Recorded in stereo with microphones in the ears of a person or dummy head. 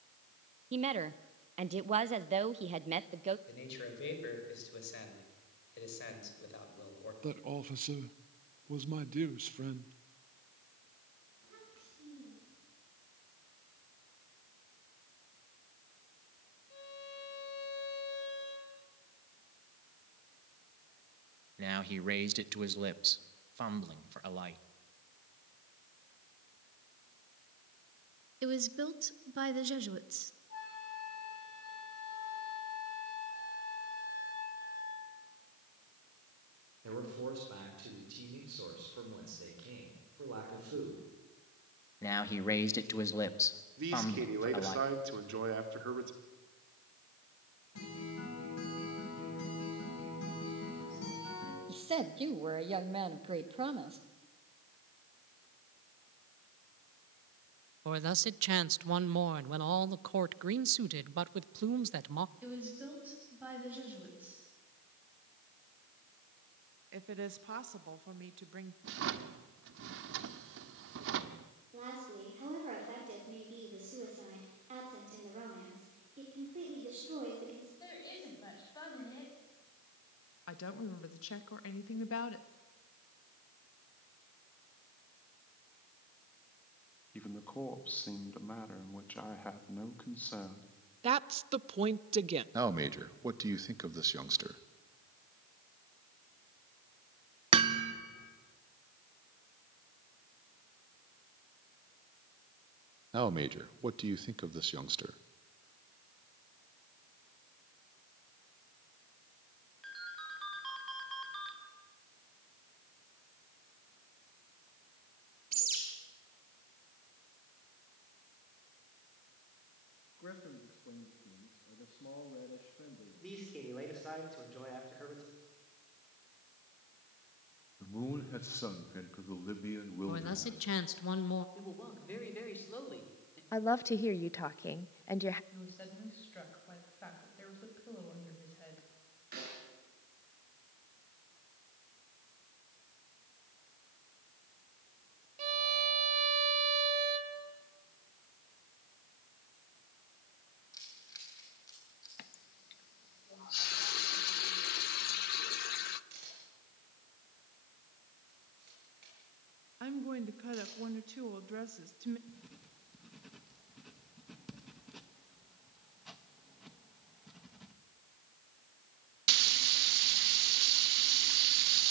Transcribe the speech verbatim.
He met her, and it was as though he had met the ghost. The nature of vapor is to ascend. It ascends without will or... But officer was my dearest friend. Now he raised it to his lips, fumbling for a light. It was built by the Jesuits. They were forced back to the teeming source from whence they came, for lack of food. Now he raised it to his lips, These Katie laid aside to enjoy after her return. He said you were a young man of great promise. For thus it chanced one morn, when all the court green-suited, but with plumes that mocked. It was built by the Jesuits. If it is possible for me to bring... Lastly, however effective may be the suicide, absent in the romance, it completely destroys the... Cons- there isn't much fun in it. I don't remember the check or anything about it. Even the corpse seemed a matter in which I had no concern. That's the point again. Now, Major, what do you think of this youngster? Now, Major, what do you think of this youngster? Griffin's explained plumes are the small reddish friendly. These Katie laid aside to enjoy after her return. The moon had sunk into the Libyan wilderness. For thus it chanced one more. We will walk very, very slowly. I love to hear you talking, and your... He was suddenly struck by the fact that there was a pillow under his head. I'm going to cut up one or two old dresses to make...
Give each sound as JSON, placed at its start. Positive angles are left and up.
{"t": 0.7, "sound": "a woman speaking", "side_deg": -35, "distance_m": 0.5}
{"t": 3.5, "sound": "a man speaking", "side_deg": 70, "distance_m": 4.5}
{"t": 7.2, "sound": "a man speaking", "side_deg": -45, "distance_m": 0.6}
{"t": 11.4, "sound": "a child speaking", "side_deg": -80, "distance_m": 10.0}
{"t": 16.7, "sound": "a violin", "side_deg": 70, "distance_m": 4.0}
{"t": 21.6, "sound": "a man speaking", "side_deg": -50, "distance_m": 0.9}
{"t": 28.4, "sound": "a woman speaking", "side_deg": -60, "distance_m": 1.0}
{"t": 30.5, "sound": "a flute", "side_deg": 70, "distance_m": 6.5}
{"t": 36.8, "sound": "a man speaking", "side_deg": -85, "distance_m": 3.5}
{"t": 42.0, "sound": "a man speaking", "side_deg": 20, "distance_m": 1.5}
{"t": 43.8, "sound": "a man speaking", "side_deg": -70, "distance_m": 2.5}
{"t": 47.8, "sound": "a guitar", "side_deg": 80, "distance_m": 8.5}
{"t": 51.7, "sound": "a woman speaking", "side_deg": -35, "distance_m": 1.4}
{"t": 57.9, "sound": "a man speaking", "side_deg": -65, "distance_m": 0.5}
{"t": 62.4, "sound": "a woman speaking", "side_deg": -5, "distance_m": 9.0}
{"t": 66.9, "sound": "a woman speaking", "side_deg": -60, "distance_m": 1.2}
{"t": 68.8, "sound": "a drawer", "side_deg": -65, "distance_m": 1.2}
{"t": 71.7, "sound": "a woman speaking", "side_deg": -45, "distance_m": 4.5}
{"t": 77.8, "sound": "a woman speaking", "side_deg": 15, "distance_m": 7.5}
{"t": 80.5, "sound": "a woman speaking", "side_deg": 65, "distance_m": 1.5}
{"t": 87.1, "sound": "a man speaking", "side_deg": 0, "distance_m": 1.6}
{"t": 91.0, "sound": "a woman speaking", "side_deg": -30, "distance_m": 0.5}
{"t": 92.5, "sound": "a man speaking", "side_deg": -15, "distance_m": 1.0}
{"t": 97.5, "sound": "hammering", "side_deg": -20, "distance_m": 1.9}
{"t": 103.1, "sound": "a man speaking", "side_deg": -25, "distance_m": 0.5}
{"t": 109.8, "sound": "a ringtone", "side_deg": 5, "distance_m": 4.5}
{"t": 115.5, "sound": "a bird", "side_deg": -50, "distance_m": 3.5}
{"t": 120.2, "sound": "a man speaking", "side_deg": 70, "distance_m": 2.0}
{"t": 123.2, "sound": "a man speaking", "side_deg": 0, "distance_m": 3.5}
{"t": 127.8, "sound": "a man speaking", "side_deg": 10, "distance_m": 2.0}
{"t": 130.1, "sound": "a man speaking", "side_deg": 70, "distance_m": 1.1}
{"t": 131.6, "sound": "a man speaking", "side_deg": 20, "distance_m": 4.5}
{"t": 133.5, "sound": "a woman speaking", "side_deg": 20, "distance_m": 0.6}
{"t": 135.5, "sound": "a woman speaking", "side_deg": 15, "distance_m": 6.0}
{"t": 139.3, "sound": "a snare drum", "side_deg": -55, "distance_m": 6.5}
{"t": 145.4, "sound": "a violin", "side_deg": -35, "distance_m": 1.8}
{"t": 150.7, "sound": "keys jangling", "side_deg": 15, "distance_m": 4.5}
{"t": 152.2, "sound": "a running tap", "side_deg": 60, "distance_m": 0.8}
{"t": 156.1, "sound": "a camera shutter", "side_deg": -60, "distance_m": 8.5}
{"t": 159.8, "sound": "a woman speaking", "side_deg": -60, "distance_m": 1.2}
{"t": 162.3, "sound": "writing", "side_deg": -5, "distance_m": 1.1}
{"t": 169.3, "sound": "frying", "side_deg": -50, "distance_m": 0.8}